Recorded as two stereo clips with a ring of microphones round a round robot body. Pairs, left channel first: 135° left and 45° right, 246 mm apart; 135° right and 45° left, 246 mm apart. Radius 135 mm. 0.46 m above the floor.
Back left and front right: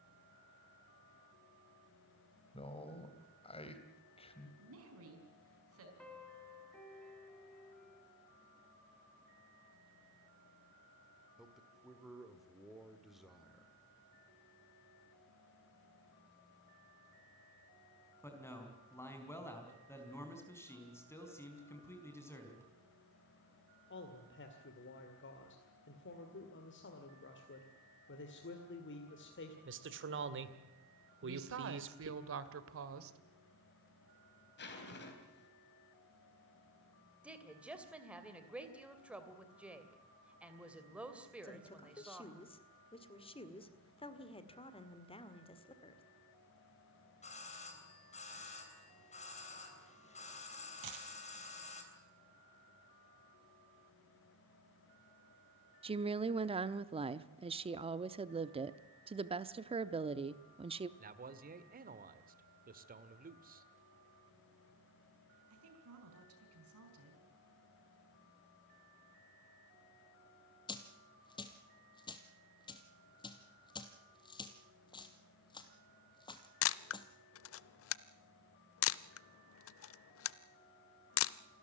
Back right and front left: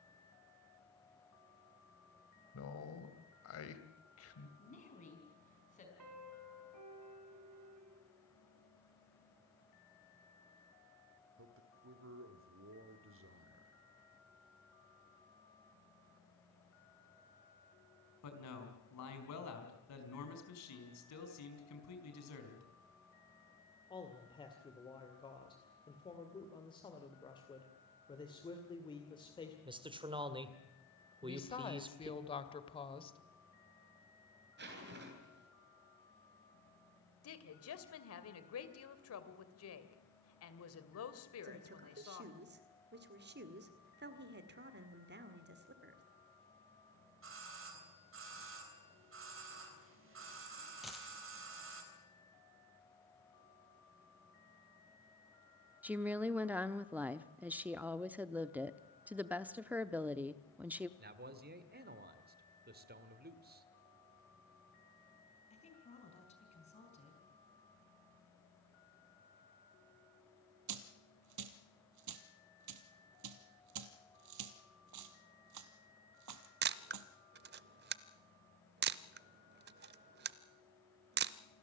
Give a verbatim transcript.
No, I can. Mary said. Felt the quiver of war desire. But no, lying well out, that enormous machine still seemed completely deserted. All of them pass through the wire gauze and form a group on the summit of the brushwood, where they swiftly weave a space. Mister Trinalny, will you Besides, please... the old doctor paused. Dick had just been having a great deal of trouble with Jake, and was in low spirits so when they saw shoes, him. Which were shoes, though he had trodden them down into slippers. She merely went on with life as she always had lived it, to the best of her ability, when she... Lavoisier analyzed the stone of Luce. I think Ronald ought to be consulted.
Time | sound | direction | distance
2.5 | a man speaking | 160° right | 2.5 m
4.6 | a woman speaking | 75° right | 6 m
6.0 | a piano | 50° left | 3 m
11.4 | a man speaking | 45° left | 1.8 m
18.2 | a man speaking | 145° right | 4.5 m
23.9 | a man speaking | 160° left | 2 m
29.6 | a man speaking | 20° right | 2.0 m
31.2 | a woman speaking | 70° right | 1.8 m
34.6 | a zipper | 90° left | 4 m
37.2 | a woman speaking | 130° right | 2.5 m
41.4 | a woman speaking | 75° left | 2.0 m
47.2 | a doorbell | 75° left | 3.5 m
50.8 | a dropped coin | 45° right | 2.5 m
55.8 | a woman speaking | 30° right | 0.8 m
61.0 | a man speaking | 5° left | 1.6 m
65.5 | a woman speaking | 70° right | 4.5 m
70.7 | a dropped coin | 65° left | 1.2 m
76.6 | a camera shutter | 95° left | 0.5 m